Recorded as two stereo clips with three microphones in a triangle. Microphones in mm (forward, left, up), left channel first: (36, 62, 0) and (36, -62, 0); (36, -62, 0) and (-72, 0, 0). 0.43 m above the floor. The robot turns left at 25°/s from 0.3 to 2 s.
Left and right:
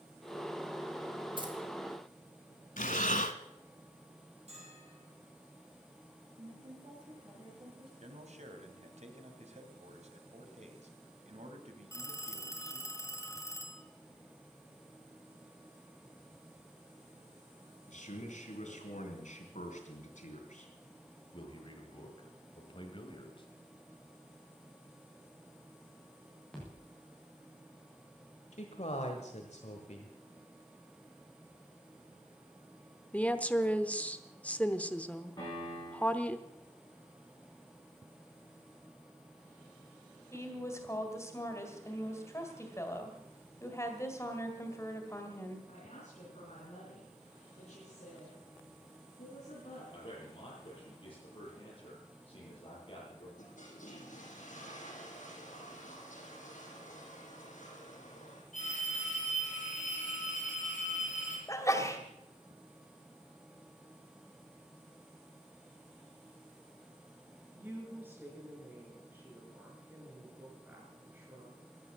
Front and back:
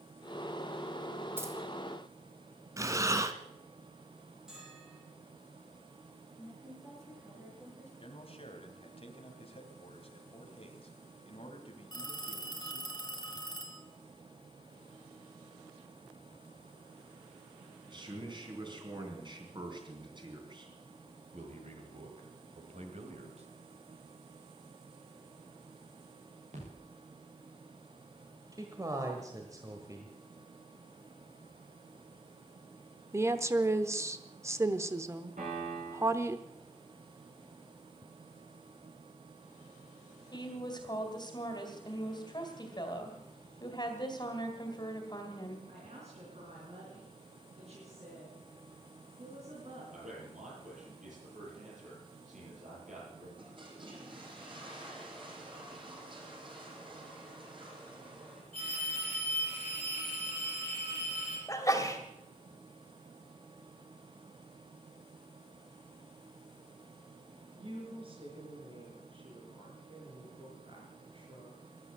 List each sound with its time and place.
1.4 s keys jangling: 140° right, 2.5 m; by 1.5 s 145° right, 2.5 m
2.8 s breathing: 85° left, 0.9 m
4.5 s a bell: 125° right, 6 m
6.4 s a woman speaking: 135° right, 8.5 m
8.0 s a man speaking: 70° right, 2.5 m
11.9 s a phone ringing: 25° left, 2 m
17.9 s a man speaking: 100° left, 3 m
21.3 s a man speaking: 130° left, 2 m
26.5 s a thud: 175° left, 7 m
28.5 s a man speaking: 95° left, 1.5 m
33.1 s a woman speaking: 150° left, 0.8 m
35.4 s a piano: 145° left, 9.5 m
40.3 s a woman speaking: 25° left, 2.5 m
45.7 s a woman speaking: 120° left, 5 m
49.9 s a man speaking: 140° left, 9 m
53.4 s a toilet flushing: 100° left, 3.5 m
58.5 s a phone ringing: 110° left, 6.5 m
61.5 s a sneeze: 30° left, 2.5 m
67.5 s a woman speaking: 165° right, 5.5 m